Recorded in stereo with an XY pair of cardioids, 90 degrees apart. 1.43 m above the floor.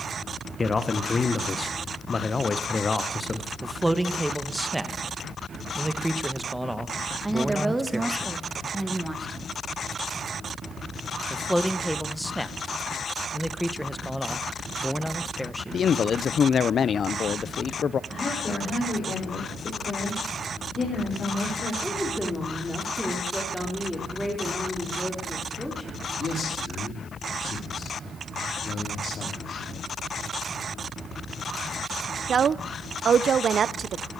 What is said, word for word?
He had often dreamed of this, but had always put it off to some... The floating cable has snapped, and the creature has gone off. I neither rose nor spoke, and he watched me. The floating cable has snapped, and the creature has gone off, borne on its parachute. The invalids, of whom there were many on board the fleet, were brought... Dinner is almost like it has been long enough to inflict on me a great and undeserved misfortune. Yesterday, since young and So, Ojo went up to the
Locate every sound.
0.6 s a man speaking: 30° left, 1.1 m
3.6 s a man speaking: 15° right, 1.2 m
7.2 s a woman speaking: 20° right, 2.0 m
11.3 s a man speaking: straight ahead, 0.8 m
15.7 s a man speaking: 55° left, 0.5 m
18.1 s a woman speaking: 50° left, 5 m
21.8 s a woman speaking: 5° left, 4 m
26.2 s a man speaking: 60° left, 4.5 m
32.3 s a woman speaking: 55° right, 0.6 m